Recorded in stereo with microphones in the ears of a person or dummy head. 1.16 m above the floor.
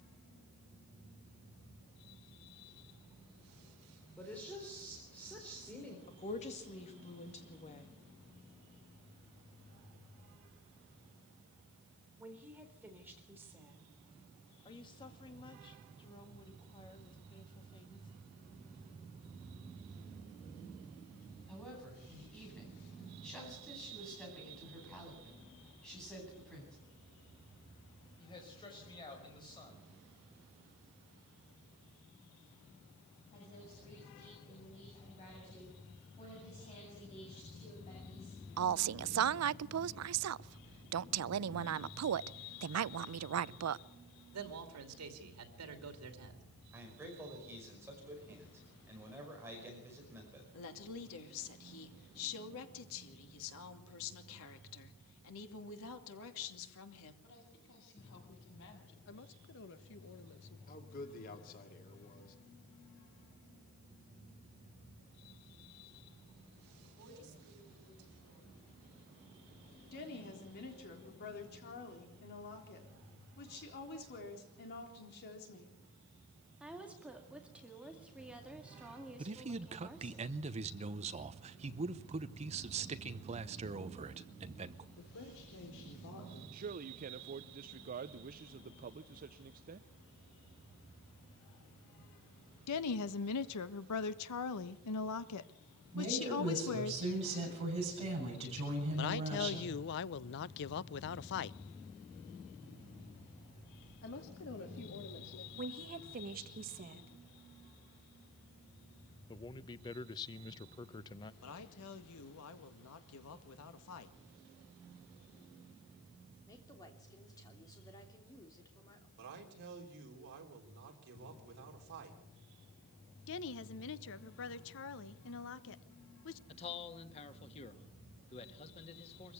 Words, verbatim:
But it's just such seeming. A gorgeous leaf blew into the way. When he had finished, he said, "Are you suffering much?" Jerome would inquire with pitiful faintness. However, in the evening, just as she was stepping into her palanquin, she said to the prince, "He has stretched me out in the sun." As those three deep in relief and gratitude, one of his hands engaged two of Becky's. "I'll sing a song I composed myself. Don't tell anyone I'm a poet. They might want me to write a book." Then Walter and Stacy had better go to their tent. I am grateful that he is in such good hands, and whenever I get to visit Memphis. "Let a leader," said he, "show rectitude in his own personal character, and even without directions from him." But I think I see how we can manage it. I must put on a few ornaments. How good the outside air was. Jenny has a miniature of her brother Charlie in a locket, which she always wears and often shows me. I was put with two or three other strong useful. But if he had cut the end of his nose off, he would have put a piece of sticking plaster over it and been. The French changed the bottom. Surely you can't afford to disregard the wishes of the public to such an extent. Jenny has a miniature of her brother Charlie in a locket, which Major she always Whistler wears. Soon sent for his family to join him. But in I Russia. Tell you, I will not give up without a fight. I must put on a few ornaments. When he had finished, he said, "But won't it be better to see Mister Perker tonight?" But I tell you, I will not give up without a fight. Make the Whiteskins tell you so that I can use it for my own. But I tell you, I will not give up without a fight. Jenny has a miniature of her brother Charlie in a locket, which... A tall and powerful hero who had husbanded his forces.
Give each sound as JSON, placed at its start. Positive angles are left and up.
{"t": 4.2, "sound": "a woman speaking", "side_deg": 5, "distance_m": 3.5}
{"t": 6.1, "sound": "a woman speaking", "side_deg": 35, "distance_m": 2.0}
{"t": 12.2, "sound": "a woman speaking", "side_deg": -10, "distance_m": 3.0}
{"t": 14.7, "sound": "a woman speaking", "side_deg": 25, "distance_m": 1.8}
{"t": 21.5, "sound": "a woman speaking", "side_deg": 5, "distance_m": 9.0}
{"t": 28.2, "sound": "a man speaking", "side_deg": 25, "distance_m": 6.0}
{"t": 33.3, "sound": "a woman speaking", "side_deg": 30, "distance_m": 9.0}
{"t": 38.6, "sound": "a woman speaking", "side_deg": -75, "distance_m": 0.5}
{"t": 44.3, "sound": "a man speaking", "side_deg": -80, "distance_m": 2.5}
{"t": 46.7, "sound": "a man speaking", "side_deg": -15, "distance_m": 5.5}
{"t": 50.5, "sound": "a woman speaking", "side_deg": 70, "distance_m": 2.5}
{"t": 57.2, "sound": "a woman speaking", "side_deg": 65, "distance_m": 5.5}
{"t": 59.0, "sound": "a woman speaking", "side_deg": 55, "distance_m": 1.4}
{"t": 60.7, "sound": "a man speaking", "side_deg": 45, "distance_m": 2.0}
{"t": 66.8, "sound": "a woman speaking", "side_deg": -60, "distance_m": 7.0}
{"t": 69.9, "sound": "a woman speaking", "side_deg": 50, "distance_m": 4.0}
{"t": 76.6, "sound": "a woman speaking", "side_deg": -5, "distance_m": 2.0}
{"t": 79.2, "sound": "a man speaking", "side_deg": -35, "distance_m": 0.9}
{"t": 85.0, "sound": "a woman speaking", "side_deg": 70, "distance_m": 4.0}
{"t": 86.5, "sound": "a man speaking", "side_deg": -40, "distance_m": 0.6}
{"t": 92.7, "sound": "a woman speaking", "side_deg": 80, "distance_m": 0.8}
{"t": 95.9, "sound": "a woman speaking", "side_deg": -30, "distance_m": 7.5}
{"t": 99.0, "sound": "a man speaking", "side_deg": 60, "distance_m": 0.6}
{"t": 104.0, "sound": "a woman speaking", "side_deg": 70, "distance_m": 2.0}
{"t": 105.5, "sound": "a woman speaking", "side_deg": -45, "distance_m": 1.6}
{"t": 109.3, "sound": "a man speaking", "side_deg": 25, "distance_m": 0.6}
{"t": 111.4, "sound": "a man speaking", "side_deg": 70, "distance_m": 1.4}
{"t": 116.5, "sound": "a woman speaking", "side_deg": 20, "distance_m": 3.0}
{"t": 119.2, "sound": "a man speaking", "side_deg": -60, "distance_m": 3.5}
{"t": 123.3, "sound": "a woman speaking", "side_deg": 60, "distance_m": 1.0}
{"t": 126.5, "sound": "a man speaking", "side_deg": 35, "distance_m": 1.6}